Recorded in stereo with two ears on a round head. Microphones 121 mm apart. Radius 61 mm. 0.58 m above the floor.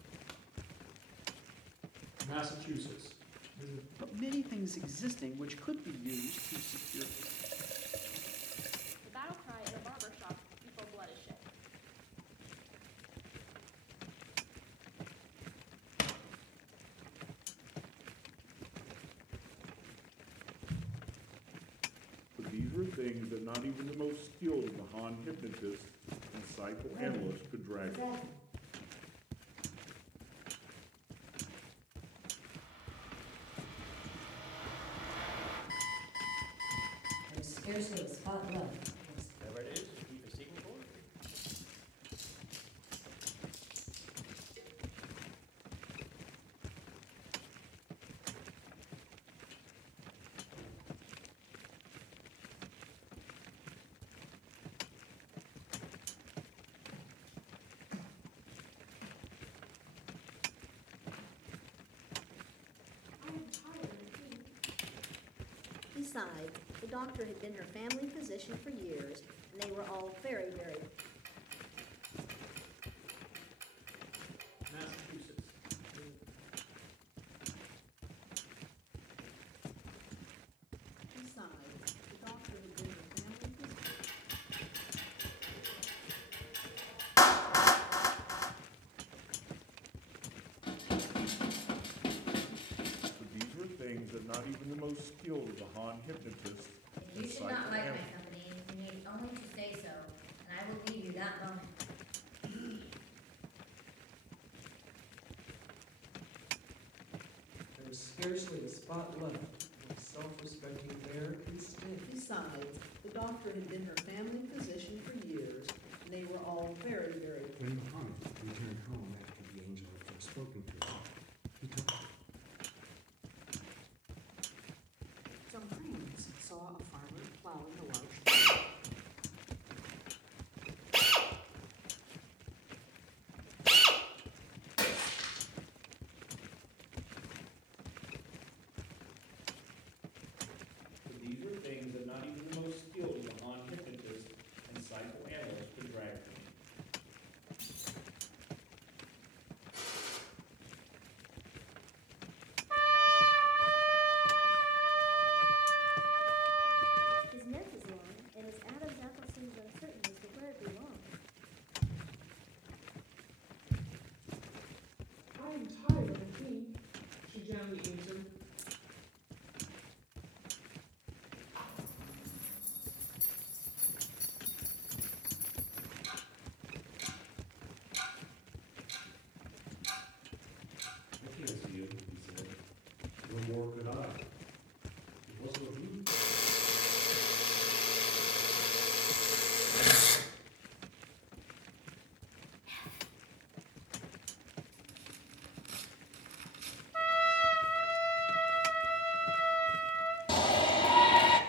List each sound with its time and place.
0.3 s a pop: 5° left (ahead or behind), 0.8 m
2.2 s a woman speaking: 35° right (ahead or behind), 4 m
4.0 s a man speaking: 5° left (ahead or behind), 0.7 m
6.1 s a running tap: 45° right (ahead or behind), 0.6 m
9.1 s a woman speaking: 10° right (ahead or behind), 1.1 m
16.0 s a pop: 65° left (ahead or behind), 0.6 m
20.7 s a thud: 50° left (ahead or behind), 4 m
22.4 s a man speaking: 15° right (ahead or behind), 0.6 m
26.9 s a woman speaking: 70° left (ahead or behind), 4 m
32.5 s a bird: 10° right (ahead or behind), 3.5 m
35.7 s an alarm clock: 70° left (ahead or behind), 1.6 m
37.3 s a woman speaking: 20° right (ahead or behind), 3.5 m
39.4 s a man speaking: 5° left (ahead or behind), 1.2 m
41.2 s chewing: 70° left (ahead or behind), 2.5 m
44.6 s a cowbell: 40° right (ahead or behind), 1.3 m
50.5 s a gunshot: centre (ahead or behind), 6 m
56.9 s footsteps: 70° left (ahead or behind), 2.5 m; by 61.3 s 20° left (ahead or behind), 3.5 m
63.2 s a woman speaking: 15° left (ahead or behind), 6 m
64.6 s typing on a keyboard: 45° left (ahead or behind), 0.8 m
66.0 s a woman speaking: 5° left (ahead or behind), 0.8 m
71.0 s ticking: 20° right (ahead or behind), 1.5 m
74.7 s a woman speaking: 10° right (ahead or behind), 1.9 m
81.1 s a woman speaking: 30° left (ahead or behind), 1.3 m
83.8 s ticking: 80° left, 4 m
87.2 s a clap: 25° left (ahead or behind), 0.6 m
90.6 s dishes clattering: 35° left (ahead or behind), 0.6 m
93.2 s a man speaking: 20° right (ahead or behind), 0.7 m
97.0 s a woman speaking: 70° left (ahead or behind), 3 m
102.4 s a cough: 65° left (ahead or behind), 3.5 m
107.8 s a woman speaking: 15° left (ahead or behind), 2.5 m
112.1 s a woman speaking: 55° left (ahead or behind), 1.7 m
117.6 s a man speaking: 35° right (ahead or behind), 1.7 m
120.8 s a clink: 30° left (ahead or behind), 0.8 m
125.5 s a woman speaking: 15° right (ahead or behind), 1.3 m
128.3 s a drill: centre (ahead or behind), 1.1 m
134.8 s a splash: 30° left (ahead or behind), 2 m
141.1 s a man speaking: 55° left (ahead or behind), 2.5 m
147.6 s a clunk: 45° left (ahead or behind), 2.5 m
149.7 s a gunshot: 45° left (ahead or behind), 1.8 m
152.7 s a trumpet: 10° right (ahead or behind), 1.0 m
157.3 s a woman speaking: 15° right (ahead or behind), 0.7 m
161.8 s a thud: 30° right (ahead or behind), 0.5 m
165.4 s a woman speaking: 30° right (ahead or behind), 2.5 m
168.6 s a pop: 25° right (ahead or behind), 5.5 m
171.6 s a zipper: 70° left (ahead or behind), 3.5 m
176.0 s ticking: 40° right (ahead or behind), 2 m
181.2 s a man speaking: 60° left (ahead or behind), 4.5 m
186.1 s a buzzer: 40° left (ahead or behind), 0.8 m
192.7 s whispering: 75° left (ahead or behind), 4 m
194.7 s tearing paper: 55° right (ahead or behind), 1.1 m
196.9 s a trumpet: 10° left (ahead or behind), 0.9 m
200.3 s a shout: 35° left (ahead or behind), 1.1 m